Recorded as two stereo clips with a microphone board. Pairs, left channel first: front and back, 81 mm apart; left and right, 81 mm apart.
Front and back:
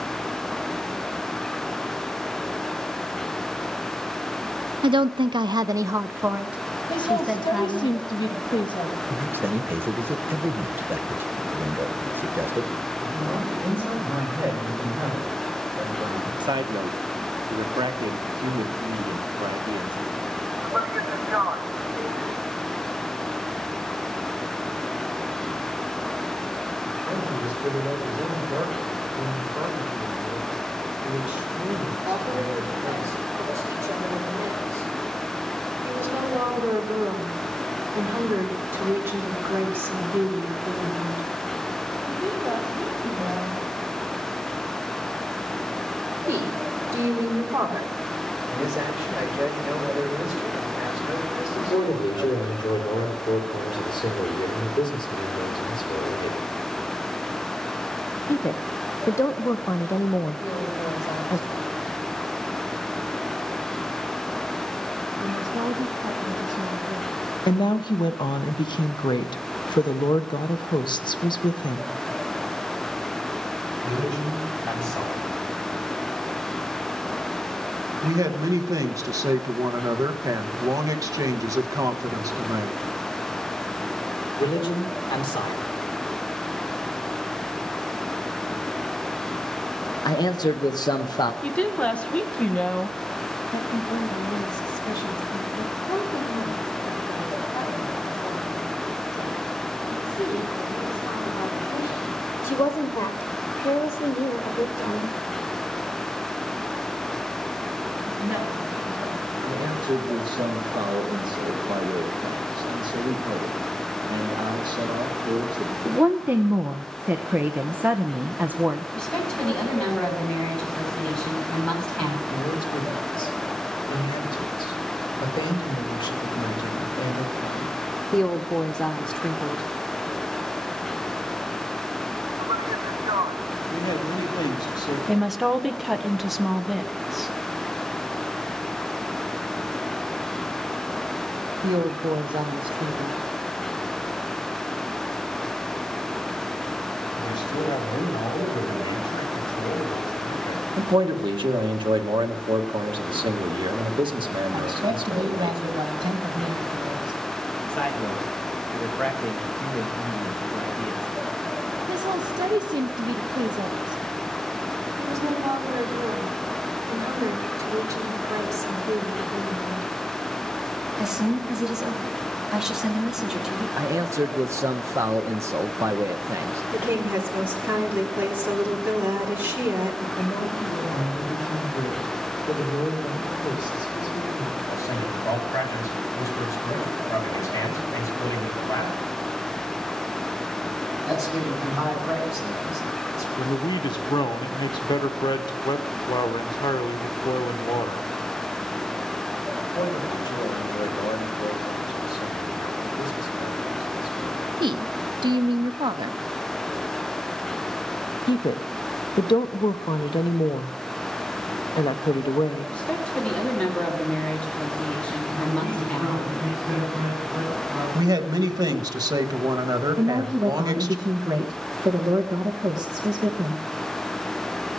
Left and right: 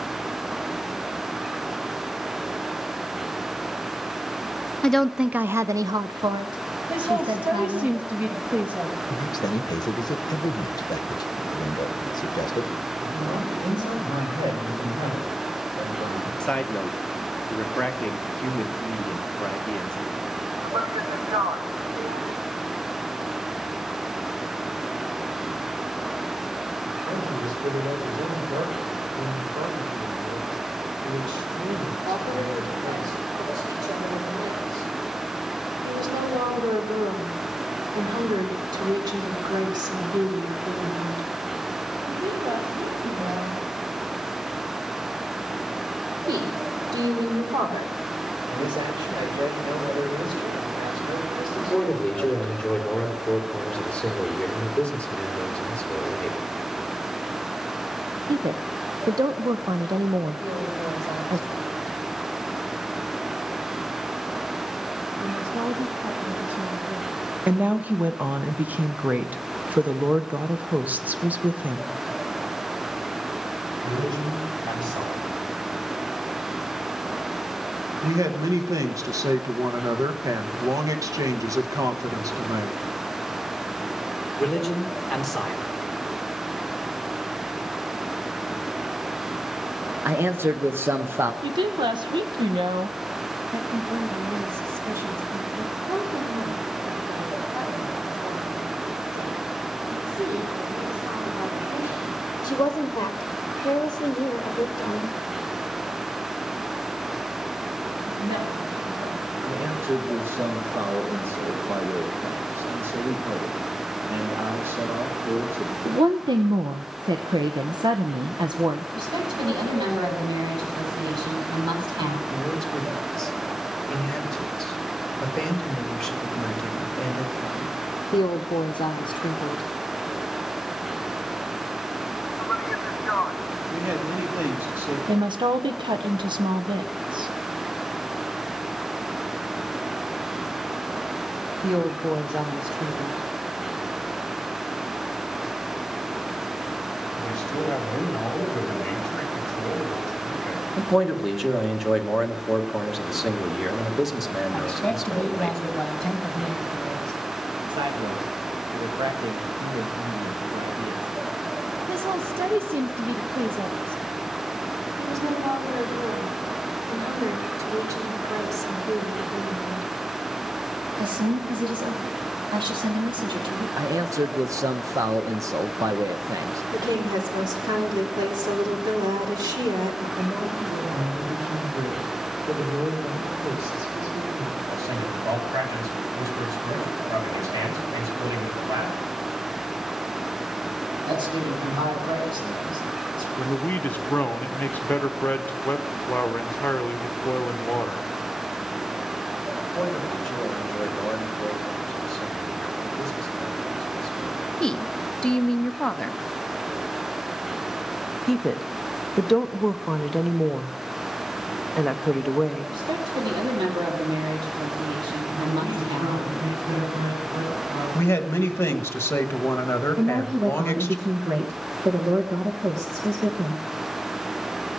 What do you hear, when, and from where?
4.8 s a woman speaking: 170° left, 0.6 m; by 7.9 s 90° right, 1.6 m
6.9 s a woman speaking: 20° right, 1.6 m
9.1 s a man speaking: 120° left, 0.8 m
13.0 s a man speaking: 105° right, 7.5 m
16.4 s a man speaking: 170° left, 0.9 m
20.6 s a man speaking: 105° right, 1.2 m
27.1 s a man speaking: 105° right, 4.5 m
32.0 s a woman speaking: 115° right, 4.5 m
35.8 s a woman speaking: 120° right, 3.5 m
42.1 s a woman speaking: 90° right, 5 m
46.3 s a woman speaking: 120° right, 4.5 m
48.5 s a man speaking: 95° right, 7 m
51.5 s a man speaking: 10° left, 4.5 m
58.3 s a woman speaking: 55° right, 0.5 m
60.4 s a woman speaking: 45° right, 6.5 m
65.2 s a woman speaking: 140° right, 1.8 m
67.5 s a woman speaking: 20° right, 1.0 m
73.8 s a man speaking: 80° right, 9 m
78.0 s a man speaking: 135° right, 1.3 m
84.4 s a man speaking: straight ahead, 2 m
90.0 s a man speaking: 30° right, 0.9 m
91.4 s a woman speaking: 70° right, 1.5 m
93.5 s a woman speaking: 30° right, 2.0 m
95.8 s a woman speaking: 50° right, 3.5 m
102.4 s a woman speaking: 30° left, 1.1 m
108.0 s a woman speaking: 105° right, 6 m
109.4 s a man speaking: 150° right, 1.4 m
115.8 s a woman speaking: 110° right, 0.7 m
118.9 s a woman speaking: 75° right, 8.5 m
122.3 s a man speaking: 5° left, 2 m
128.1 s a woman speaking: 75° left, 0.6 m
132.4 s a man speaking: 170° left, 1.8 m
133.7 s a man speaking: 30° right, 2.5 m
135.1 s a woman speaking: 90° right, 1.2 m
141.6 s a woman speaking: 165° right, 1.0 m
147.2 s a man speaking: 5° left, 3 m
150.8 s a man speaking: straight behind, 1.4 m
154.5 s a man speaking: 175° left, 3 m
157.7 s a man speaking: 75° right, 2 m
161.9 s a woman speaking: 150° right, 0.9 m
165.0 s a woman speaking: 135° right, 3.5 m
171.0 s a woman speaking: 95° right, 3 m
173.8 s a man speaking: 130° right, 0.7 m
176.7 s a woman speaking: 115° right, 3.5 m
180.2 s a woman speaking: 40° right, 3 m
184.7 s a man speaking: 45° right, 7 m
191.0 s a man speaking: 95° right, 7.5 m
193.4 s a man speaking: 20° left, 1.2 m
199.6 s a man speaking: 10° left, 2.5 m
204.6 s a woman speaking: 170° left, 0.7 m
208.3 s a woman speaking: straight ahead, 0.7 m
212.7 s a woman speaking: 75° right, 2.5 m
215.3 s a man speaking: 100° right, 10 m
217.9 s a man speaking: 150° left, 1.3 m
220.0 s a woman speaking: 140° right, 1.2 m